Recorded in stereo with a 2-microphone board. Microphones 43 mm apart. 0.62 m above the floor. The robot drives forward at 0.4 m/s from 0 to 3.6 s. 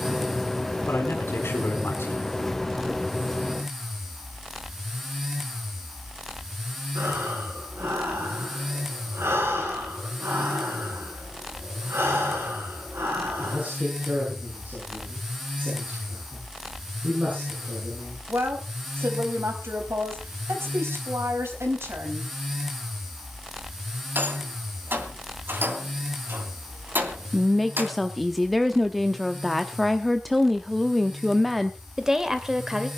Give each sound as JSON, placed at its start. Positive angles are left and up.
{"t": 0.9, "sound": "a man speaking", "side_deg": 75, "distance_m": 4.0}
{"t": 7.0, "sound": "breathing", "side_deg": -75, "distance_m": 8.5}
{"t": 13.4, "sound": "a man speaking", "side_deg": -35, "distance_m": 7.5}
{"t": 18.3, "sound": "a woman speaking", "side_deg": -75, "distance_m": 4.5}
{"t": 24.1, "sound": "a rattle", "side_deg": -55, "distance_m": 2.5}
{"t": 27.3, "sound": "a woman speaking", "side_deg": 0, "distance_m": 0.8}
{"t": 32.0, "sound": "a woman speaking", "side_deg": -10, "distance_m": 2.0}